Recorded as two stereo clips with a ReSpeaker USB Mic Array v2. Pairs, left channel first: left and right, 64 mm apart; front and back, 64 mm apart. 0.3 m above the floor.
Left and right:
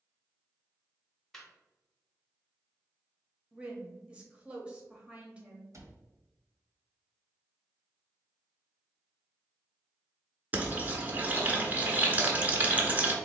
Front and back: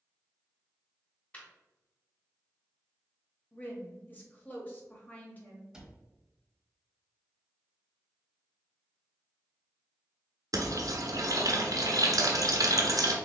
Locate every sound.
1.3 s laughter: 10° left, 1.0 m
3.5 s a woman speaking: 35° right, 1.0 m
5.7 s a cupboard door: 105° right, 0.7 m
10.5 s frying: 155° right, 0.9 m